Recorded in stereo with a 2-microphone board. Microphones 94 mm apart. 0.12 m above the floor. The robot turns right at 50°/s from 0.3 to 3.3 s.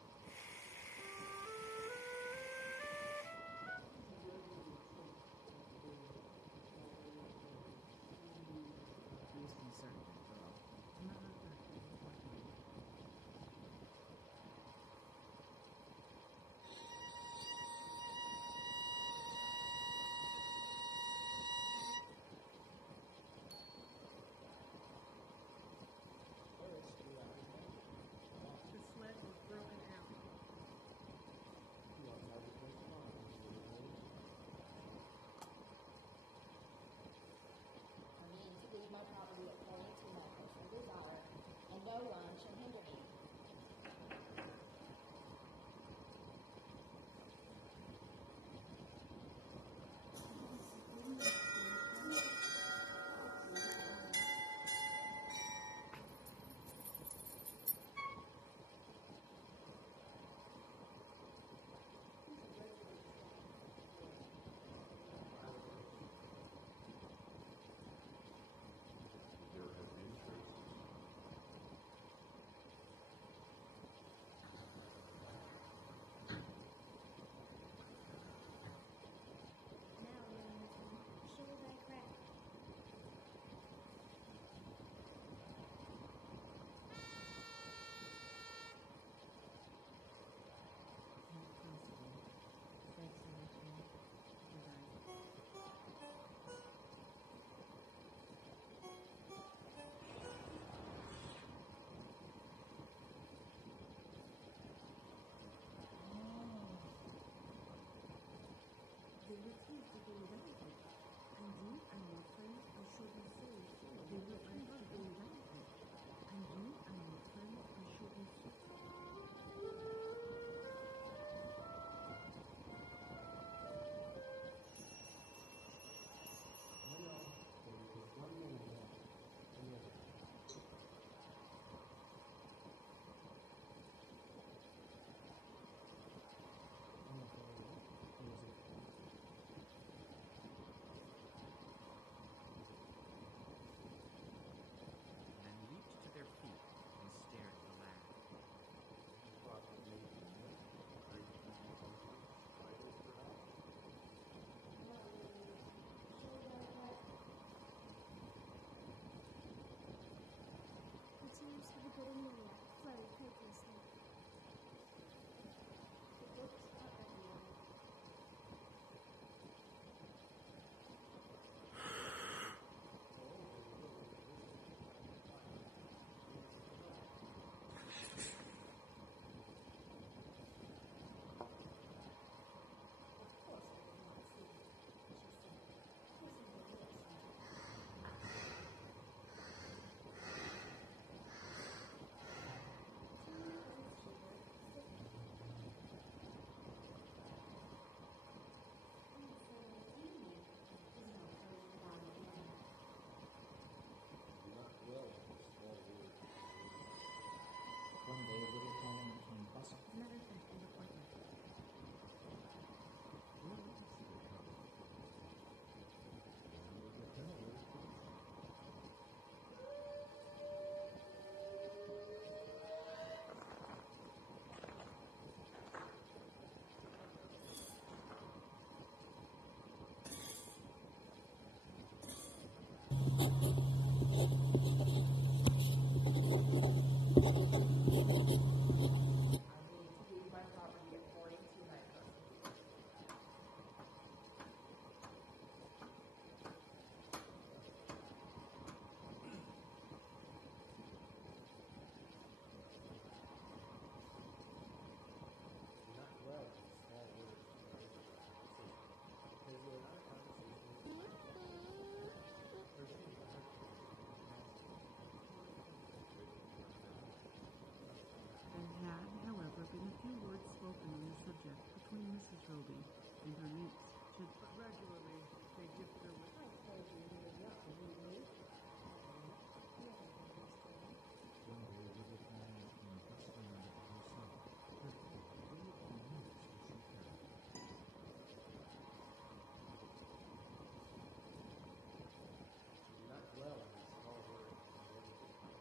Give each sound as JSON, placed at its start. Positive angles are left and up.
{"t": 1.0, "sound": "a flute", "azimuth_deg": -95, "distance_m": 0.5}
{"t": 3.9, "sound": "a woman speaking", "side_deg": 60, "distance_m": 8.0}
{"t": 9.3, "sound": "a man speaking", "side_deg": 30, "distance_m": 1.3}
{"t": 10.9, "sound": "a woman speaking", "side_deg": 10, "distance_m": 1.4}
{"t": 16.6, "sound": "a violin", "side_deg": -50, "distance_m": 0.7}
{"t": 23.5, "sound": "a bicycle bell", "side_deg": -10, "distance_m": 4.5}
{"t": 26.6, "sound": "a man speaking", "side_deg": 50, "distance_m": 3.0}
{"t": 28.7, "sound": "a woman speaking", "side_deg": 5, "distance_m": 2.0}
{"t": 32.0, "sound": "a man speaking", "side_deg": 55, "distance_m": 4.0}
{"t": 35.4, "sound": "a pop", "side_deg": 5, "distance_m": 1.2}
{"t": 38.2, "sound": "a woman speaking", "side_deg": -60, "distance_m": 4.0}
{"t": 43.8, "sound": "knocking", "side_deg": -20, "distance_m": 2.5}
{"t": 50.2, "sound": "a chime", "side_deg": -45, "distance_m": 2.5}
{"t": 55.9, "sound": "a zipper", "side_deg": 0, "distance_m": 0.7}
{"t": 58.0, "sound": "a flute", "side_deg": -10, "distance_m": 0.9}
{"t": 62.3, "sound": "a woman speaking", "side_deg": 25, "distance_m": 7.0}
{"t": 65.3, "sound": "a man speaking", "side_deg": 0, "distance_m": 6.0}
{"t": 69.4, "sound": "a man speaking", "side_deg": 25, "distance_m": 4.0}
{"t": 74.4, "sound": "a sliding door", "side_deg": 45, "distance_m": 1.1}
{"t": 80.0, "sound": "a woman speaking", "side_deg": -5, "distance_m": 3.5}
{"t": 86.9, "sound": "a trumpet", "side_deg": 10, "distance_m": 2.5}
{"t": 91.3, "sound": "a woman speaking", "side_deg": 0, "distance_m": 1.8}
{"t": 95.1, "sound": "a ringtone", "side_deg": -25, "distance_m": 2.5}
{"t": 100.0, "sound": "a whoosh", "side_deg": 20, "distance_m": 5.5}
{"t": 105.8, "sound": "a blender", "side_deg": 60, "distance_m": 2.5}
{"t": 109.2, "sound": "a woman speaking", "side_deg": 30, "distance_m": 2.0}
{"t": 114.0, "sound": "a woman speaking", "side_deg": -15, "distance_m": 1.3}
{"t": 118.6, "sound": "a flute", "side_deg": 55, "distance_m": 2.0}
{"t": 124.6, "sound": "a bell", "side_deg": 70, "distance_m": 10.0}
{"t": 126.8, "sound": "a woman speaking", "side_deg": -45, "distance_m": 6.0}
{"t": 130.5, "sound": "a cowbell", "side_deg": 45, "distance_m": 1.2}
{"t": 137.1, "sound": "a man speaking", "side_deg": 60, "distance_m": 2.5}
{"t": 145.4, "sound": "a man speaking", "side_deg": -10, "distance_m": 1.4}
{"t": 149.1, "sound": "a man speaking", "side_deg": -20, "distance_m": 6.0}
{"t": 154.7, "sound": "a woman speaking", "side_deg": 80, "distance_m": 8.5}
{"t": 161.2, "sound": "a woman speaking", "side_deg": 30, "distance_m": 1.4}
{"t": 166.2, "sound": "a woman speaking", "side_deg": 35, "distance_m": 6.0}
{"t": 171.7, "sound": "breathing", "side_deg": -20, "distance_m": 1.0}
{"t": 173.1, "sound": "a man speaking", "side_deg": 25, "distance_m": 7.5}
{"t": 177.7, "sound": "a sneeze", "side_deg": -25, "distance_m": 2.0}
{"t": 181.4, "sound": "a thud", "side_deg": 30, "distance_m": 1.1}
{"t": 183.2, "sound": "a woman speaking", "side_deg": 75, "distance_m": 6.0}
{"t": 187.4, "sound": "breathing", "side_deg": -40, "distance_m": 6.0}
{"t": 193.1, "sound": "a woman speaking", "side_deg": 15, "distance_m": 8.0}
{"t": 194.9, "sound": "a phone buzzing", "side_deg": 0, "distance_m": 1.9}
{"t": 199.1, "sound": "a woman speaking", "side_deg": 50, "distance_m": 5.5}
{"t": 201.0, "sound": "a woman speaking", "side_deg": 10, "distance_m": 8.5}
{"t": 204.3, "sound": "a man speaking", "side_deg": -65, "distance_m": 3.0}
{"t": 206.2, "sound": "a violin", "side_deg": 20, "distance_m": 9.0}
{"t": 208.1, "sound": "a man speaking", "side_deg": -65, "distance_m": 3.5}
{"t": 209.9, "sound": "a woman speaking", "side_deg": -35, "distance_m": 2.0}
{"t": 213.4, "sound": "a man speaking", "side_deg": -25, "distance_m": 1.8}
{"t": 219.5, "sound": "a scream", "side_deg": 70, "distance_m": 8.0}
{"t": 223.3, "sound": "footsteps", "side_deg": 35, "distance_m": 1.6}
{"t": 227.4, "sound": "dishes clattering", "side_deg": -20, "distance_m": 3.5}
{"t": 232.9, "sound": "writing", "side_deg": 65, "distance_m": 0.6}
{"t": 239.5, "sound": "a woman speaking", "side_deg": 25, "distance_m": 8.0}
{"t": 242.4, "sound": "tapping", "side_deg": 15, "distance_m": 1.4}
{"t": 249.2, "sound": "throat clearing", "side_deg": 20, "distance_m": 3.5}
{"t": 255.8, "sound": "a man speaking", "side_deg": 25, "distance_m": 3.5}
{"t": 260.9, "sound": "a squeak", "side_deg": -55, "distance_m": 0.5}
{"t": 262.8, "sound": "a man speaking", "side_deg": 0, "distance_m": 7.0}
{"t": 268.5, "sound": "a woman speaking", "side_deg": -20, "distance_m": 1.1}
{"t": 274.4, "sound": "a woman speaking", "side_deg": -5, "distance_m": 1.3}
{"t": 276.4, "sound": "a woman speaking", "side_deg": 30, "distance_m": 4.0}
{"t": 281.4, "sound": "a man speaking", "side_deg": -45, "distance_m": 1.9}
{"t": 287.6, "sound": "a guitar", "side_deg": 25, "distance_m": 4.5}
{"t": 292.9, "sound": "a man speaking", "side_deg": -10, "distance_m": 4.5}